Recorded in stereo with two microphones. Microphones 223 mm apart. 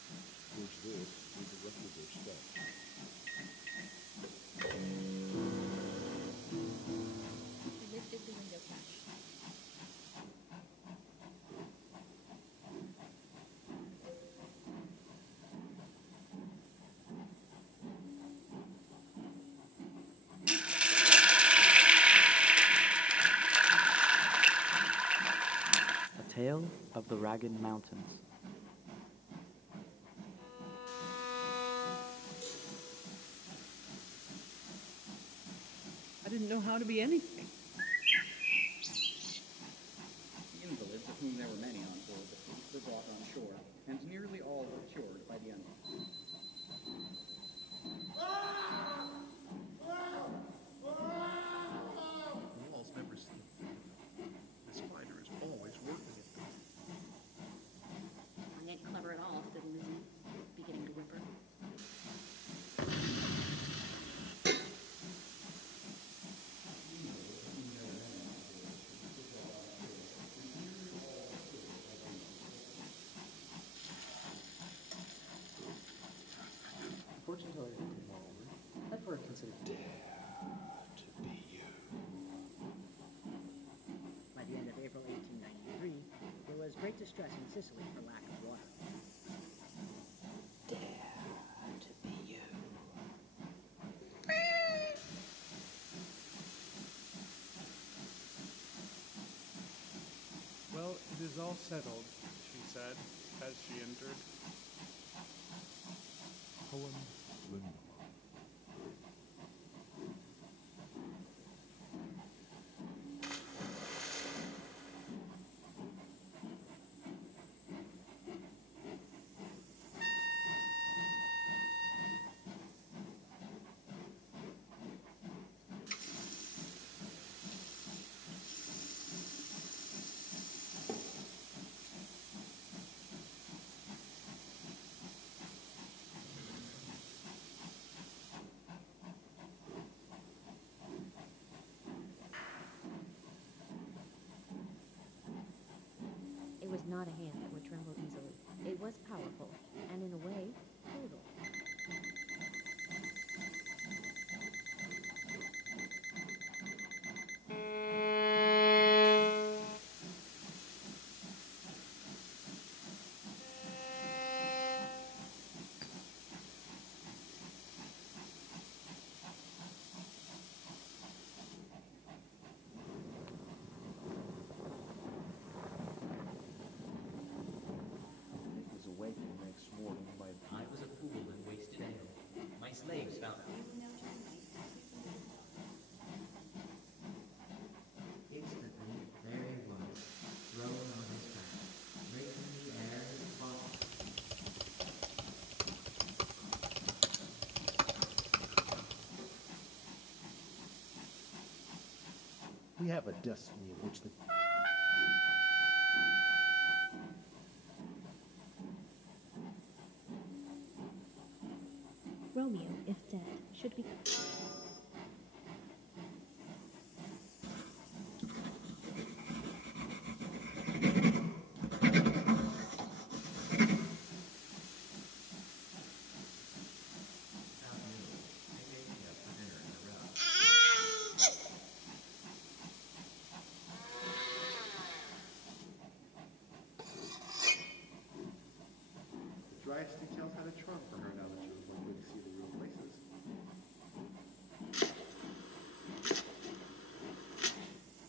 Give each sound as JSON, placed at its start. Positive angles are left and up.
{"t": 0.5, "sound": "a man speaking", "side_deg": 30, "distance_m": 0.7}
{"t": 2.5, "sound": "a microwave", "side_deg": -80, "distance_m": 2.0}
{"t": 5.3, "sound": "a piano", "side_deg": 80, "distance_m": 6.0}
{"t": 7.8, "sound": "a woman speaking", "side_deg": -40, "distance_m": 1.3}
{"t": 14.0, "sound": "a cowbell", "side_deg": 65, "distance_m": 6.0}
{"t": 20.5, "sound": "frying", "side_deg": -5, "distance_m": 0.6}
{"t": 26.2, "sound": "a man speaking", "side_deg": -10, "distance_m": 0.5}
{"t": 30.4, "sound": "a violin", "side_deg": 75, "distance_m": 9.5}
{"t": 32.4, "sound": "a chime", "side_deg": 25, "distance_m": 7.5}
{"t": 36.2, "sound": "a woman speaking", "side_deg": -40, "distance_m": 0.6}
{"t": 37.8, "sound": "a bird", "side_deg": 5, "distance_m": 1.2}
{"t": 40.5, "sound": "a man speaking", "side_deg": -50, "distance_m": 1.5}
{"t": 45.8, "sound": "an alarm clock", "side_deg": 0, "distance_m": 2.5}
{"t": 48.1, "sound": "a scream", "side_deg": 75, "distance_m": 5.0}
{"t": 52.5, "sound": "a man speaking", "side_deg": -70, "distance_m": 1.3}
{"t": 58.6, "sound": "a woman speaking", "side_deg": -55, "distance_m": 1.8}
{"t": 62.8, "sound": "an explosion", "side_deg": 85, "distance_m": 1.4}
{"t": 64.5, "sound": "dishes clattering", "side_deg": -50, "distance_m": 0.5}
{"t": 66.8, "sound": "a man speaking", "side_deg": 80, "distance_m": 6.5}
{"t": 73.8, "sound": "frying", "side_deg": 65, "distance_m": 1.8}
{"t": 77.1, "sound": "a man speaking", "side_deg": 20, "distance_m": 2.5}
{"t": 79.7, "sound": "whispering", "side_deg": 30, "distance_m": 2.5}
{"t": 84.3, "sound": "a man speaking", "side_deg": 60, "distance_m": 0.6}
{"t": 90.7, "sound": "whispering", "side_deg": -25, "distance_m": 1.8}
{"t": 94.0, "sound": "a cat meowing", "side_deg": 50, "distance_m": 0.6}
{"t": 100.7, "sound": "a man speaking", "side_deg": -5, "distance_m": 0.7}
{"t": 106.7, "sound": "a man speaking", "side_deg": 25, "distance_m": 0.5}
{"t": 113.2, "sound": "a splash", "side_deg": 5, "distance_m": 3.0}
{"t": 120.0, "sound": "a trumpet", "side_deg": -50, "distance_m": 1.1}
{"t": 125.9, "sound": "a running tap", "side_deg": 35, "distance_m": 1.5}
{"t": 130.9, "sound": "a thud", "side_deg": 10, "distance_m": 3.5}
{"t": 136.2, "sound": "a drawer", "side_deg": -75, "distance_m": 2.0}
{"t": 142.3, "sound": "a clap", "side_deg": 80, "distance_m": 5.0}
{"t": 146.6, "sound": "a woman speaking", "side_deg": 0, "distance_m": 0.7}
{"t": 151.4, "sound": "an alarm clock", "side_deg": 50, "distance_m": 0.8}
{"t": 157.5, "sound": "a violin", "side_deg": 40, "distance_m": 0.5}
{"t": 163.4, "sound": "a violin", "side_deg": 40, "distance_m": 0.7}
{"t": 165.8, "sound": "a clink", "side_deg": 45, "distance_m": 3.5}
{"t": 172.7, "sound": "snoring", "side_deg": -10, "distance_m": 0.9}
{"t": 178.5, "sound": "a man speaking", "side_deg": 15, "distance_m": 1.2}
{"t": 180.5, "sound": "a man speaking", "side_deg": 55, "distance_m": 5.5}
{"t": 183.4, "sound": "a woman speaking", "side_deg": 40, "distance_m": 3.5}
{"t": 188.3, "sound": "a man speaking", "side_deg": 70, "distance_m": 10.0}
{"t": 193.7, "sound": "typing on a keyboard", "side_deg": -25, "distance_m": 0.9}
{"t": 199.2, "sound": "a cupboard door", "side_deg": 60, "distance_m": 7.5}
{"t": 202.8, "sound": "a man speaking", "side_deg": 0, "distance_m": 0.8}
{"t": 204.3, "sound": "a trumpet", "side_deg": -70, "distance_m": 0.7}
{"t": 212.3, "sound": "a woman speaking", "side_deg": -35, "distance_m": 0.9}
{"t": 214.1, "sound": "a chime", "side_deg": 85, "distance_m": 2.5}
{"t": 217.4, "sound": "writing", "side_deg": -55, "distance_m": 1.7}
{"t": 222.8, "sound": "tapping", "side_deg": 30, "distance_m": 4.0}
{"t": 227.5, "sound": "a man speaking", "side_deg": 75, "distance_m": 7.0}
{"t": 230.2, "sound": "a baby crying", "side_deg": -55, "distance_m": 1.6}
{"t": 233.7, "sound": "a blender", "side_deg": 20, "distance_m": 4.0}
{"t": 236.8, "sound": "cutlery clinking", "side_deg": -15, "distance_m": 1.3}
{"t": 239.5, "sound": "a man speaking", "side_deg": 65, "distance_m": 2.5}
{"t": 244.7, "sound": "chopping", "side_deg": 75, "distance_m": 1.1}